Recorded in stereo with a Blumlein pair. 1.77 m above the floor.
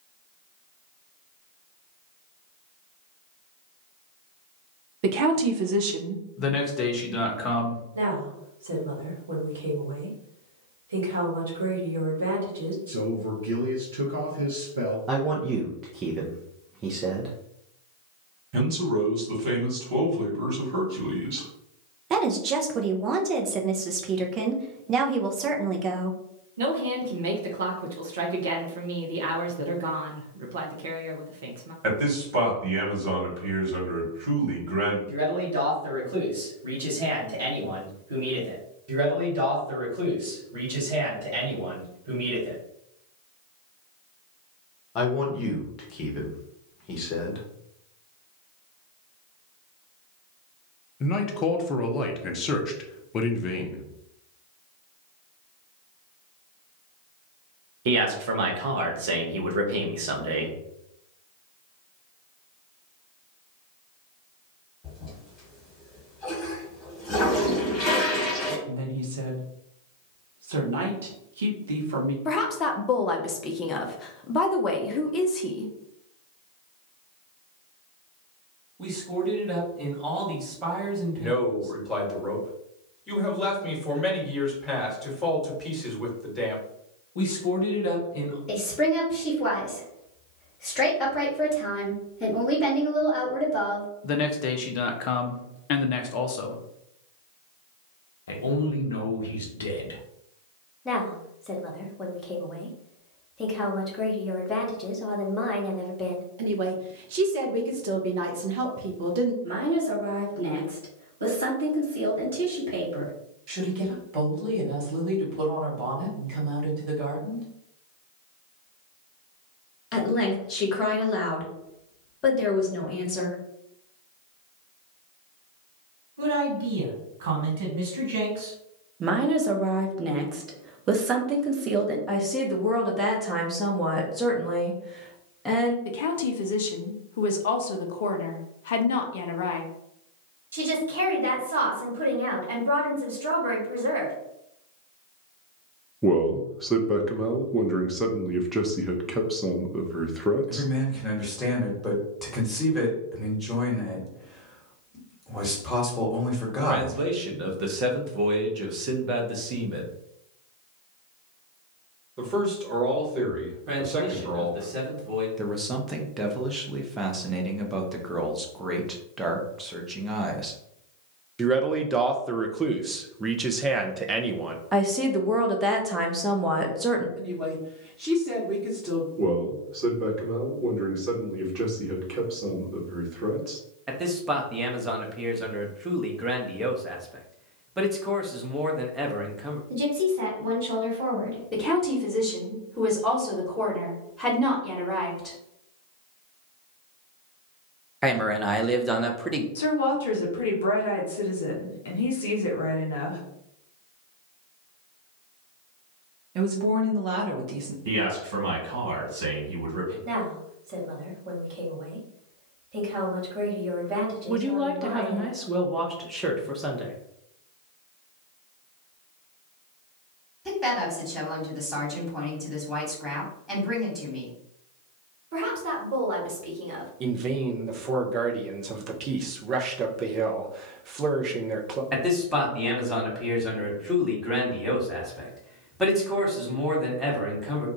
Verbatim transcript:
The county physician... The next day she did not come. "Now," said Mother, when we came away, "think how much greater your advantage is." So Virgilius took off his spell. "I want you to keep him," he said. Hence arose the famous twelve labors of Hercules. "That is just what he wanted," said Missus Peterkin. "Now he will certainly go." "No hand can make the clock which will strike again for me the hours that are gone," replied the carrier with a faint smile. At this spot the Amazon appears under a truly grand... Readily doth the recluse reach his hand to anyone who meeteth it. Readily doth the recluse reach his hand to anyone who meeteth it. "I want you to keep him," he said. The knight called for a light and searched, but in vain. "He asked for my card, saying he would repay me someday." And then he said, "Sir Knight, keep thee from me." "Perhaps that bull I was speaking of. By the way, who is he?" "We squirted it up in all these spires and pins." "No," replied the rope. "You have left me for many years past to fall to pieces with the damp." "We squirted it up in..." "They spring up sheafwise, straight upright for a time, and only bending a little outward above." The next day she did not come, and the next also. "I only know he's dead." "Now," said Mother, when we came away, "think how much greater your advantages are than mine have ever been." Anyway, she said we could still be knights and help people, didn't... Minus arrived next, with something concealed in tissue paper. Should he get up boldly and ask Lily to put on her bonnet and come out into the garden? At length she cried aloud, but there was no answer. "Good idea," commented Mister Jenks. Miners arrived next, with something concealed in... I saved the world at that time somewhat, certainly. And the county physician, who was also the coroner, had not yet arrived. "She just carried that sauce and pudding out and brought in some strawberry preserve." "Well," said Bechamel, wondering suddenly if Jessie had kept some of her threats. "Every man can understand it, but to conceive it and enjoin it was possible only for God." Translation of the Seventh Voyage of Sinbad the Seaman. The first are all theory, and the second are all... The seventh voyage. There was something devilishly fascinating about the girl's great, dark, searching eyes. "Readily doth the recluse reach his hand to anyone." I saved the world at that time somewhat, certain. Anyway, she said we could still... "Well," said Bechamel, wondering suddenly if Jessie had kept some of her threats. At this spot the Amazon appears under a truly grandiose aspect. But its course is more than ever encumbered. The gypsy sat one shoulder forward. The county physician, who was also the coroner, had not yet arrived. "Kramer and I lived on a pretty..." "Sir Walter is a pretty bright-eyed citizen, and he sees it right enough. I was born in the latter with decent..." "He asked for my card, saying he would rip..." "Now," said Mother, when we came away, "think how much greater your advantages are." "Would you like to have a nice, well-washed shirt for Sunday?" "Pick that up," said Chauvelin to the sergeant, pointing to this white scrap, "and bring it to me." "Perhaps that bull I was speaking of." In vain the four guardians of the peace rushed up the hill, flourishing their clubs. At this spot the Amazon appears under a truly grandiose aspect, but its course is more than ever encumbered.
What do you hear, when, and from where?
5.0 s a woman speaking: 45° right, 0.5 m
6.4 s a man speaking: 30° left, 0.9 m
8.0 s a woman speaking: 65° right, 1.1 m
12.9 s a man speaking: 65° right, 0.7 m
15.1 s a man speaking: 20° right, 0.6 m
18.5 s a man speaking: 45° right, 1.5 m
22.1 s a woman speaking: 30° right, 0.6 m
26.6 s a woman speaking: 60° right, 0.6 m
31.8 s a man speaking: 45° right, 1.5 m
35.1 s a man speaking: 70° right, 1.3 m
38.9 s a man speaking: 50° right, 1.5 m
45.0 s a man speaking: 35° left, 0.9 m
51.0 s a man speaking: 30° left, 0.6 m
57.9 s a man speaking: 55° right, 0.8 m
64.8 s a toilet flushing: 25° left, 1.4 m
68.7 s a woman speaking: 65° right, 0.8 m
72.2 s a woman speaking: 25° left, 0.6 m
78.8 s a man speaking: 15° right, 1.3 m
81.2 s a man speaking: 15° left, 1.3 m
87.2 s a man speaking: 60° left, 0.9 m
88.5 s a woman speaking: 20° left, 1.1 m
94.0 s a man speaking: 45° left, 0.5 m
98.3 s a man speaking: 65° left, 0.6 m
100.8 s a woman speaking: 20° left, 1.0 m
106.4 s a woman speaking: 50° right, 0.7 m
109.4 s a woman speaking: 65° right, 1.4 m
113.5 s a woman speaking: 45° right, 1.4 m
119.9 s a woman speaking: 30° left, 1.0 m
126.2 s a man speaking: 55° right, 1.6 m
129.0 s a woman speaking: 30° right, 0.7 m
132.1 s a woman speaking: straight ahead, 0.8 m
135.8 s a woman speaking: 55° left, 0.5 m
140.5 s a woman speaking: 70° right, 1.2 m
146.0 s a man speaking: 5° right, 0.6 m
150.5 s a man speaking: 5° left, 1.3 m
156.7 s a man speaking: 40° right, 0.8 m
162.2 s a man speaking: 30° right, 1.2 m
163.7 s a man speaking: 40° right, 1.1 m
165.4 s a man speaking: 15° right, 0.7 m
171.4 s a man speaking: 15° right, 0.5 m
174.7 s a woman speaking: 10° right, 0.7 m
177.2 s a woman speaking: straight ahead, 1.1 m
179.2 s a man speaking: 35° right, 1.1 m
183.9 s a man speaking: 10° right, 0.8 m
189.7 s a woman speaking: 55° right, 1.6 m
191.5 s a woman speaking: 15° left, 1.2 m
198.0 s a man speaking: 5° right, 0.5 m
199.6 s a woman speaking: 60° left, 0.7 m
206.3 s a woman speaking: 35° right, 0.7 m
207.8 s a man speaking: 55° right, 1.6 m
210.1 s a woman speaking: 45° right, 1.4 m
214.3 s a woman speaking: 10° right, 0.6 m
220.4 s a woman speaking: straight ahead, 1.4 m
225.3 s a woman speaking: 50° right, 1.3 m
227.0 s a man speaking: 30° right, 0.6 m
231.9 s a man speaking: straight ahead, 1.4 m